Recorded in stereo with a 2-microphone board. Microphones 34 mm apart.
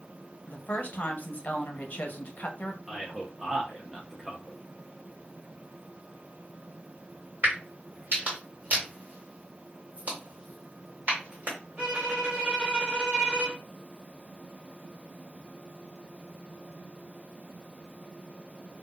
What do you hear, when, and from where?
0.5 s a woman speaking: 55° left (ahead or behind), 0.7 m
2.9 s a man speaking: 10° right (ahead or behind), 0.6 m
7.4 s a crack: 55° right (ahead or behind), 1.8 m
11.8 s a violin: 35° right (ahead or behind), 1.1 m